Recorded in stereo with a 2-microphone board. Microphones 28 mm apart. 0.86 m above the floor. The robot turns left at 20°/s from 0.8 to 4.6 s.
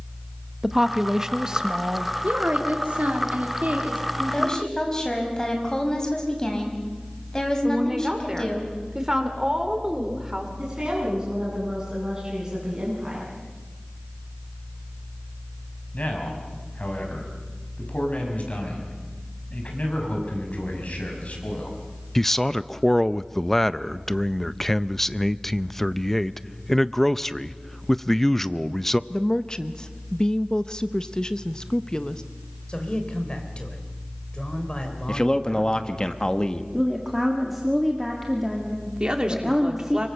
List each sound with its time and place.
0.6 s a woman speaking: 10° right (ahead or behind), 1.1 m; by 2.1 s 30° right (ahead or behind), 1.1 m
2.2 s a woman speaking: 60° right, 2 m; by 4.0 s 95° right, 2 m
4.2 s a woman speaking: 30° left (ahead or behind), 5 m; by 8.6 s 25° left (ahead or behind), 5 m
7.6 s a woman speaking: 20° right (ahead or behind), 3 m
10.6 s a woman speaking: 20° right (ahead or behind), 8 m
15.9 s a man speaking: 55° left (ahead or behind), 5.5 m
22.1 s a man speaking: 15° left (ahead or behind), 0.5 m
29.1 s a woman speaking: 30° left (ahead or behind), 0.8 m
32.7 s a man speaking: 40° left (ahead or behind), 3.5 m
35.1 s a man speaking: 30° left (ahead or behind), 1.2 m
36.7 s a woman speaking: 5° right (ahead or behind), 2 m
39.0 s a woman speaking: 35° right (ahead or behind), 2.5 m